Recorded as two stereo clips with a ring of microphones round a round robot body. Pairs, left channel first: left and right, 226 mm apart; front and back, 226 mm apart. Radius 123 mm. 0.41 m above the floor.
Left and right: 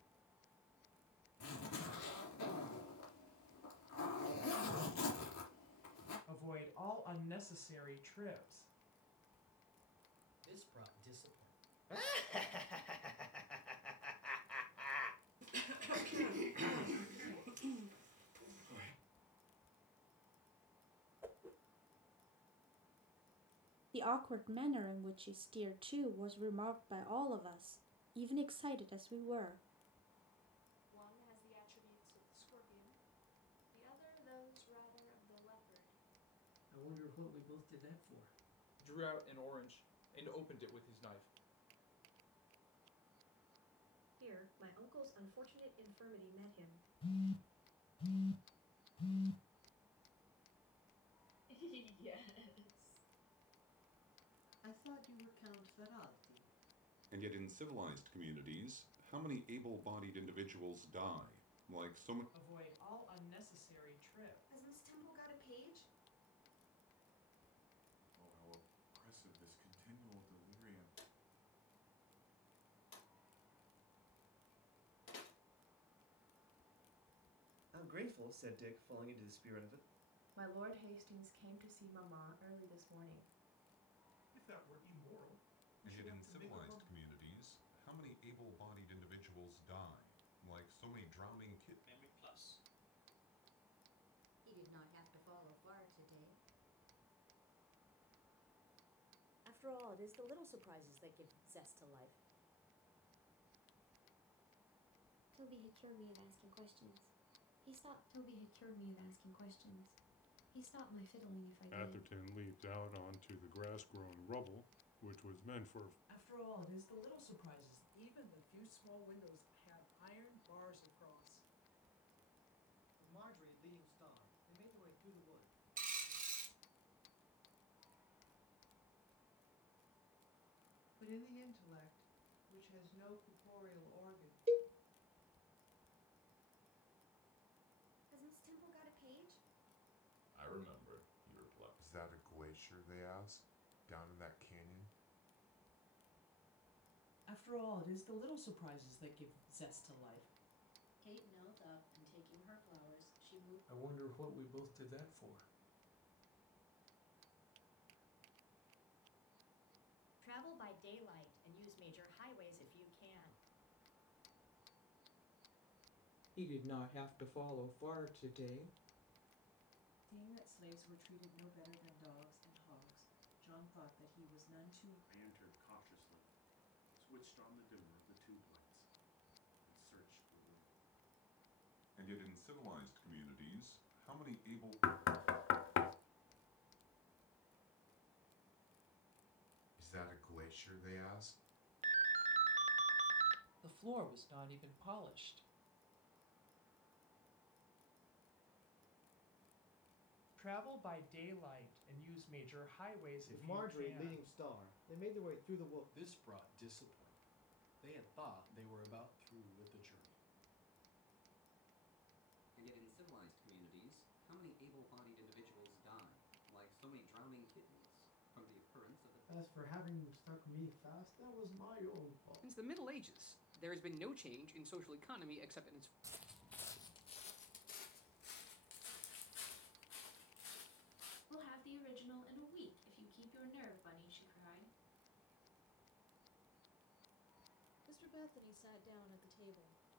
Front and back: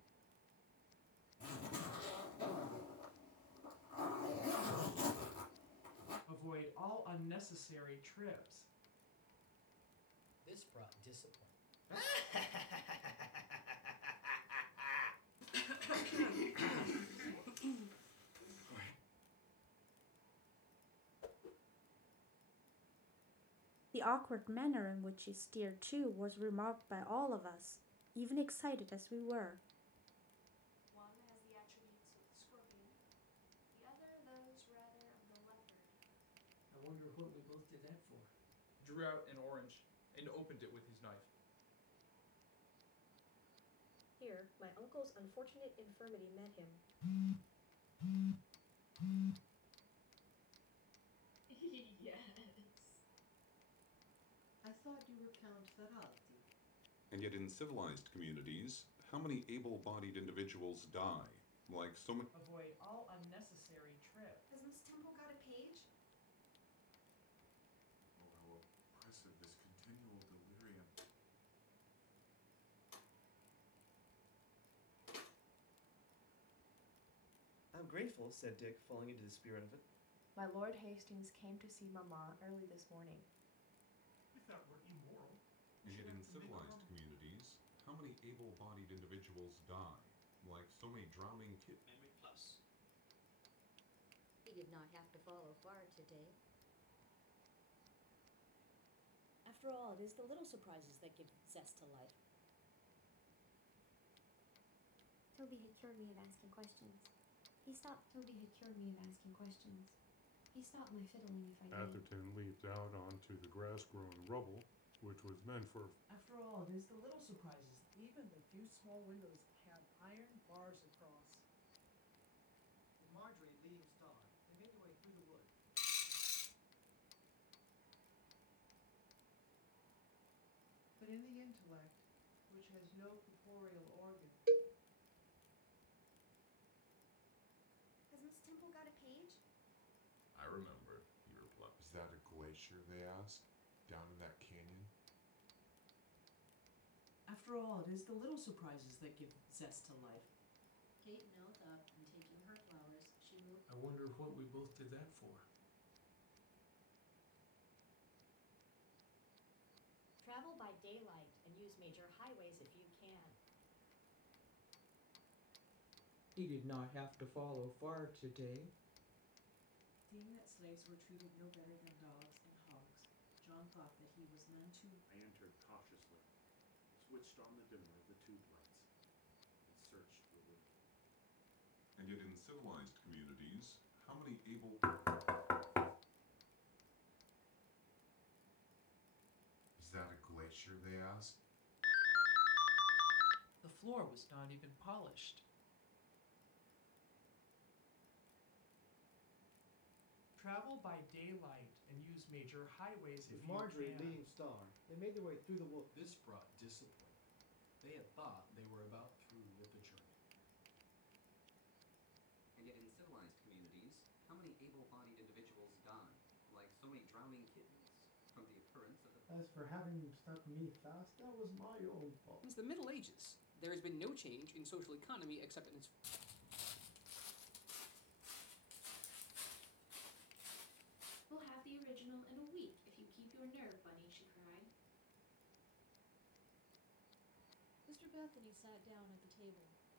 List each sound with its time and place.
1.4 s a zipper: 70° left, 3.5 m
6.3 s a woman speaking: 10° left, 3.5 m
10.4 s a man speaking: 55° right, 2.0 m
11.9 s laughter: 5° left, 2 m
15.4 s throat clearing: 30° right, 2 m
21.2 s a whoosh: 10° right, 0.7 m
23.9 s a woman speaking: 115° right, 0.8 m
30.9 s a woman speaking: 45° left, 4.5 m
36.7 s a man speaking: 40° left, 4 m
38.8 s a man speaking: 30° left, 1.2 m
44.2 s a woman speaking: 70° right, 1.9 m
47.0 s a phone buzzing: 20° left, 0.9 m
51.5 s a woman speaking: 25° left, 1.6 m
54.6 s a woman speaking: 50° left, 4 m
57.1 s a man speaking: 45° right, 1.2 m
62.3 s a woman speaking: 85° left, 3.5 m
64.5 s a woman speaking: 40° left, 4.5 m
68.2 s a man speaking: 5° right, 3 m
71.0 s a drawer: 50° left, 5 m
77.7 s a man speaking: 50° right, 1.7 m
80.4 s a woman speaking: 90° right, 1.7 m
84.3 s a man speaking: 45° left, 5 m
85.8 s a man speaking: 120° left, 1.5 m
91.9 s a man speaking: 40° left, 5 m
94.5 s a woman speaking: 95° right, 2 m
99.5 s a woman speaking: 160° right, 0.8 m
105.3 s a woman speaking: 110° right, 1.2 m
108.1 s a woman speaking: 60° left, 2.5 m
111.7 s a man speaking: 65° left, 0.9 m
116.1 s a woman speaking: 95° left, 2.5 m
117.9 s a woman speaking: 100° left, 2 m
123.0 s a man speaking: straight ahead, 3.5 m
125.8 s a dropped coin: 30° right, 1.5 m
131.0 s a woman speaking: 55° left, 2.5 m
134.5 s a cowbell: 150° right, 0.6 m
138.1 s a woman speaking: 40° right, 2.0 m
140.3 s a man speaking: 30° right, 2 m
141.8 s a man speaking: 155° left, 1.1 m
147.3 s a woman speaking: 25° left, 3.5 m
151.0 s a woman speaking: 30° left, 4 m
153.7 s a man speaking: 15° left, 2.5 m
160.2 s a woman speaking: 65° left, 1.8 m
166.4 s a woman speaking: 105° left, 1.3 m
170.1 s a woman speaking: 40° left, 5 m
175.1 s a man speaking: 45° left, 4.5 m
182.0 s a man speaking: 10° left, 3 m
184.8 s knocking: 80° left, 0.9 m
189.8 s a man speaking: 45° left, 5 m
191.8 s a ringtone: 30° right, 0.6 m
193.6 s a woman speaking: 20° right, 1.7 m
200.4 s a woman speaking: 5° left, 2 m
203.3 s a man speaking: 45° left, 1.1 m
205.9 s a man speaking: straight ahead, 3 m
212.6 s a man speaking: 25° left, 3 m
219.3 s a man speaking: 95° left, 2.5 m
222.4 s a man speaking: 10° right, 0.8 m
226.0 s footsteps: 15° right, 0.8 m; by 231.2 s 60° left, 3 m
231.3 s a woman speaking: 55° left, 4 m
237.9 s a woman speaking: 140° left, 1.1 m